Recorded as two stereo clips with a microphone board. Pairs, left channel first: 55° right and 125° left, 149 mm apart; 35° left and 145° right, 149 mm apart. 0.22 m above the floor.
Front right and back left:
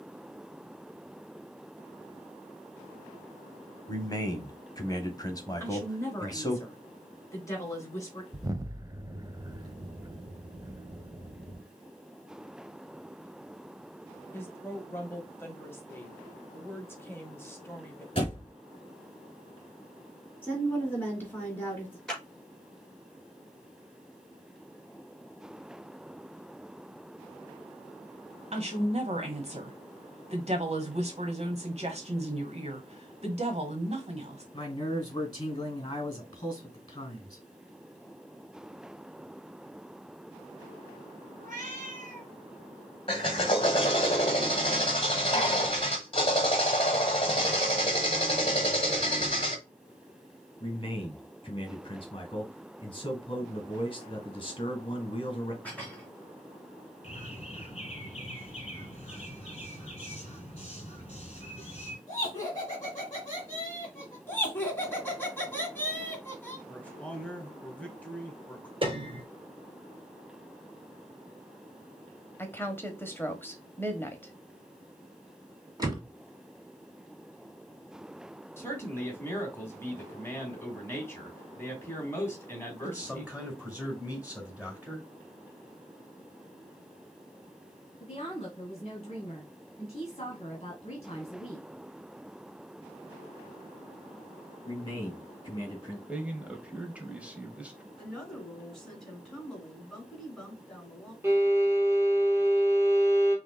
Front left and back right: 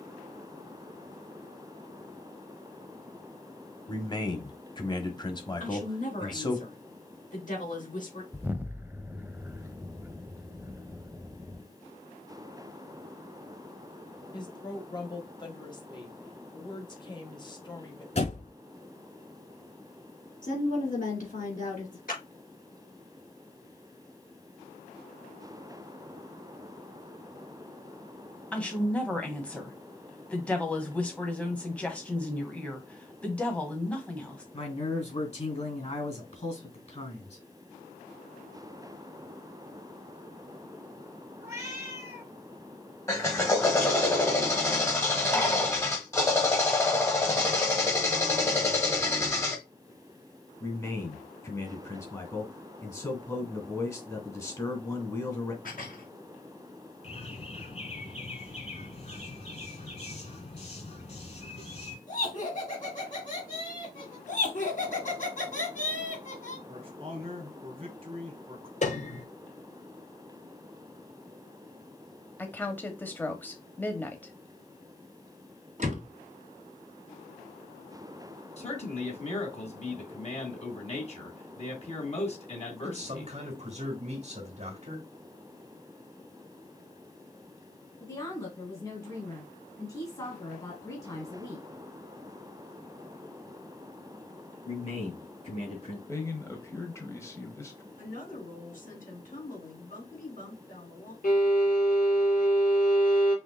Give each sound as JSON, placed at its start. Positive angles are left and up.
{"t": 3.9, "sound": "a man speaking", "azimuth_deg": -5, "distance_m": 1.2}
{"t": 5.6, "sound": "a woman speaking", "azimuth_deg": 15, "distance_m": 3.0}
{"t": 8.3, "sound": "an explosion", "azimuth_deg": 155, "distance_m": 0.6}
{"t": 14.3, "sound": "a woman speaking", "azimuth_deg": 5, "distance_m": 1.5}
{"t": 18.1, "sound": "a door slam", "azimuth_deg": -5, "distance_m": 2.5}
{"t": 20.4, "sound": "a woman speaking", "azimuth_deg": 20, "distance_m": 3.0}
{"t": 22.1, "sound": "a clap", "azimuth_deg": 30, "distance_m": 3.5}
{"t": 28.5, "sound": "a woman speaking", "azimuth_deg": 115, "distance_m": 1.6}
{"t": 34.5, "sound": "a man speaking", "azimuth_deg": 0, "distance_m": 3.0}
{"t": 41.4, "sound": "a cat meowing", "azimuth_deg": 145, "distance_m": 1.6}
{"t": 43.1, "sound": "a drill", "azimuth_deg": -25, "distance_m": 1.4}
{"t": 50.6, "sound": "a man speaking", "azimuth_deg": -25, "distance_m": 1.9}
{"t": 55.6, "sound": "dishes clattering", "azimuth_deg": 20, "distance_m": 2.5}
{"t": 57.0, "sound": "a bird", "azimuth_deg": -10, "distance_m": 2.0}
{"t": 62.1, "sound": "laughter", "azimuth_deg": 10, "distance_m": 2.5}
{"t": 64.3, "sound": "laughter", "azimuth_deg": 20, "distance_m": 2.0}
{"t": 66.7, "sound": "a man speaking", "azimuth_deg": -130, "distance_m": 1.3}
{"t": 68.8, "sound": "a piano", "azimuth_deg": 70, "distance_m": 1.2}
{"t": 72.4, "sound": "a woman speaking", "azimuth_deg": -15, "distance_m": 1.0}
{"t": 75.8, "sound": "a door slam", "azimuth_deg": -175, "distance_m": 1.8}
{"t": 78.6, "sound": "a man speaking", "azimuth_deg": 15, "distance_m": 1.9}
{"t": 82.8, "sound": "a man speaking", "azimuth_deg": -155, "distance_m": 2.0}
{"t": 88.0, "sound": "a woman speaking", "azimuth_deg": -15, "distance_m": 2.0}
{"t": 94.7, "sound": "a man speaking", "azimuth_deg": 5, "distance_m": 3.5}
{"t": 96.1, "sound": "a man speaking", "azimuth_deg": 60, "distance_m": 1.0}
{"t": 98.0, "sound": "a woman speaking", "azimuth_deg": 30, "distance_m": 3.0}
{"t": 101.2, "sound": "a violin", "azimuth_deg": 50, "distance_m": 1.4}